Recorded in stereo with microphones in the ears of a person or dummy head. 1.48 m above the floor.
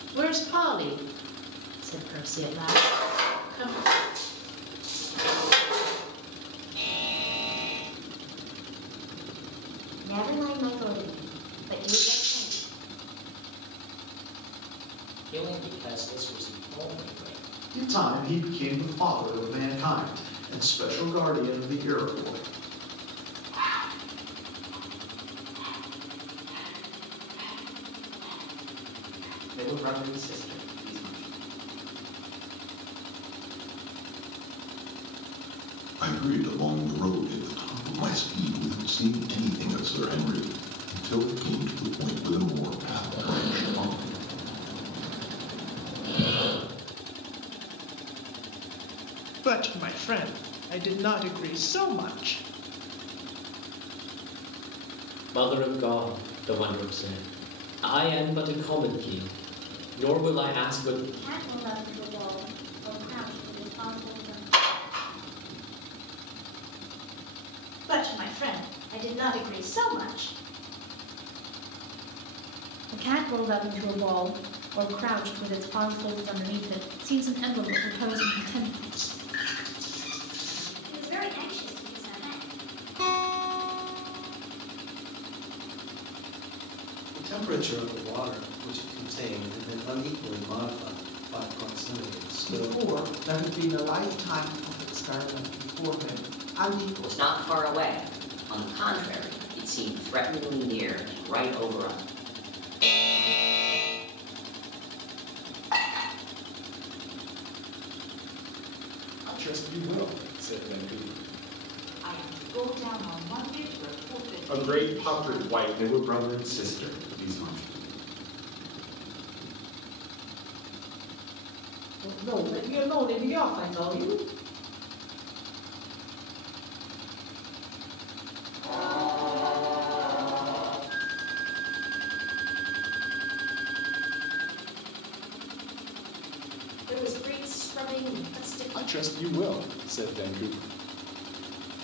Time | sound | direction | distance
0.1 | a woman speaking | 85° right | 0.8 m
2.7 | a rattle | 50° right (ahead or behind) | 1.1 m
6.7 | a buzzer | 30° right (ahead or behind) | 1.1 m
10.0 | a woman speaking | 65° right (ahead or behind) | 0.8 m
11.9 | a dropped coin | 15° right (ahead or behind) | 1.0 m
15.3 | a man speaking | 15° right (ahead or behind) | 2 m
17.7 | a man speaking | 35° right (ahead or behind) | 1.9 m
23.5 | a bird | 30° right (ahead or behind) | 0.8 m
29.6 | a man speaking | 35° right (ahead or behind) | 1.4 m
36.0 | a man speaking | 60° left (ahead or behind) | 1.1 m
42.9 | breathing | 45° right (ahead or behind) | 1.7 m
49.5 | a woman speaking | 55° left (ahead or behind) | 0.5 m
55.3 | a man speaking | 45° left (ahead or behind) | 0.8 m
61.1 | a woman speaking | 50° right (ahead or behind) | 1.9 m
64.5 | dishes clattering | 35° right (ahead or behind) | 2 m
67.9 | a woman speaking | 45° right (ahead or behind) | 1.6 m
72.9 | a woman speaking | 50° right (ahead or behind) | 0.6 m
77.7 | a squeak | 60° left (ahead or behind) | 0.8 m
80.9 | a man speaking | 40° right (ahead or behind) | 1.7 m
83.0 | a guitar | 15° right (ahead or behind) | 1.5 m
87.1 | a man speaking | 25° right (ahead or behind) | 2 m
92.5 | a woman speaking | 75° left (ahead or behind) | 1.2 m
97.0 | a man speaking | 25° right (ahead or behind) | 2 m
102.8 | a buzzer | 55° left (ahead or behind) | 0.8 m
105.7 | a clink | 15° right (ahead or behind) | 1.4 m
109.2 | a man speaking | 60° right (ahead or behind) | 1.1 m
112.0 | a woman speaking | 5° right (ahead or behind) | 1.2 m
114.5 | a man speaking | 55° right (ahead or behind) | 2.5 m
115.8 | a man speaking | 65° left (ahead or behind) | 0.9 m
122.0 | a woman speaking | 55° right (ahead or behind) | 2.5 m
128.5 | singing | 15° left (ahead or behind) | 1.3 m
130.9 | a flute | 35° right (ahead or behind) | 1.8 m
136.9 | a woman speaking | 70° left (ahead or behind) | 1.1 m
138.7 | a man speaking | 25° left (ahead or behind) | 0.6 m